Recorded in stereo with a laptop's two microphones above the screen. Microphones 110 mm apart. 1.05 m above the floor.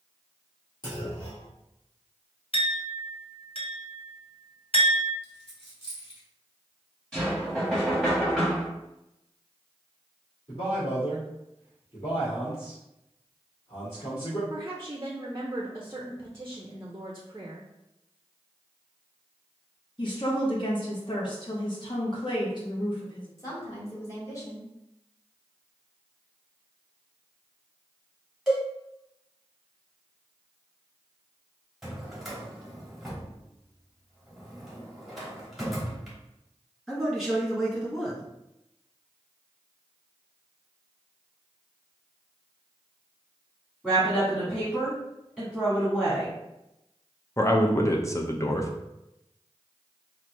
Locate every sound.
0.8 s a clunk: 40° left (ahead or behind), 2.0 m
2.5 s a clink: 55° left (ahead or behind), 1.2 m
5.2 s a dropped coin: 55° left (ahead or behind), 1.9 m
7.1 s knocking: 5° left (ahead or behind), 1.4 m
10.5 s a man speaking: 50° left (ahead or behind), 2.5 m
14.5 s a woman speaking: 25° right (ahead or behind), 0.6 m
20.0 s a woman speaking: 45° left (ahead or behind), 1.2 m
23.4 s a woman speaking: 30° left (ahead or behind), 1.7 m
28.5 s a cowbell: centre (ahead or behind), 1.4 m
31.8 s a drawer: centre (ahead or behind), 1.1 m
36.9 s a man speaking: centre (ahead or behind), 1.8 m
43.8 s a woman speaking: 5° left (ahead or behind), 1.7 m
47.4 s a man speaking: 30° left (ahead or behind), 0.5 m